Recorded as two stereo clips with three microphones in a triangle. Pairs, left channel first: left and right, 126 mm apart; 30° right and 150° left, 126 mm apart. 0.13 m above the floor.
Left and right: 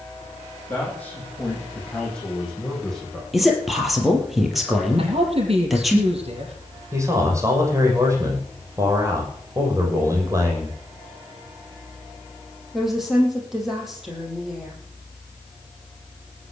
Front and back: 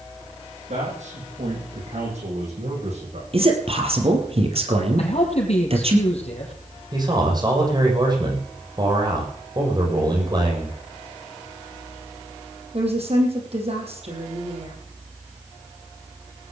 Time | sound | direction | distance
0.7 | a man speaking | 165° left | 7.5 m
3.3 | a man speaking | straight behind | 4 m
5.0 | a man speaking | 55° right | 4.5 m
6.9 | a man speaking | 155° right | 5.5 m
12.7 | a woman speaking | straight behind | 5 m